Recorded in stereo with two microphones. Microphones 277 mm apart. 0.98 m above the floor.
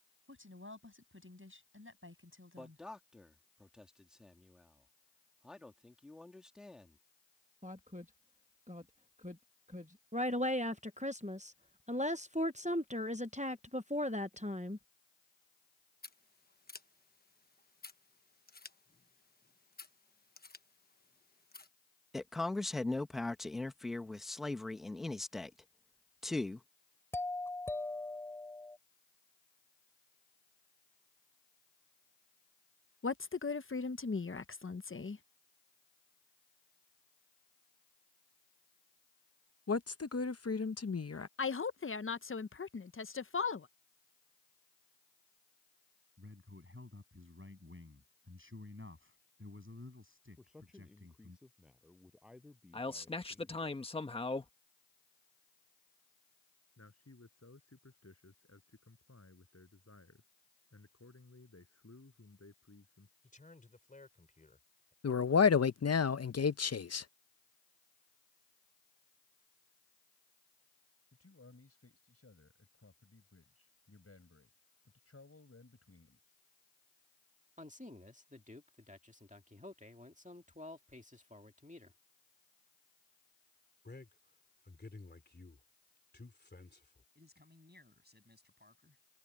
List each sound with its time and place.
0.3 s a woman speaking: 50° right (ahead or behind)
2.6 s a man speaking: centre (ahead or behind)
7.6 s a woman speaking: 30° right (ahead or behind)
10.1 s a woman speaking: 25° right (ahead or behind)
16.0 s scissors: 35° left (ahead or behind)
22.1 s a man speaking: centre (ahead or behind)
27.1 s a doorbell: 10° left (ahead or behind)
33.0 s a woman speaking: 50° left (ahead or behind)
39.7 s a woman speaking: 65° left (ahead or behind)
41.4 s a woman speaking: 50° left (ahead or behind)
46.2 s a man speaking: 50° right (ahead or behind)
50.4 s a man speaking: 5° right (ahead or behind)
52.7 s a man speaking: 20° left (ahead or behind)
56.8 s a man speaking: 70° left (ahead or behind)
63.2 s a man speaking: 30° left (ahead or behind)
65.0 s a man speaking: 70° left (ahead or behind)
71.1 s a man speaking: 65° left (ahead or behind)
77.6 s a man speaking: 30° right (ahead or behind)
83.8 s a man speaking: 40° left (ahead or behind)
87.2 s a man speaking: 40° right (ahead or behind)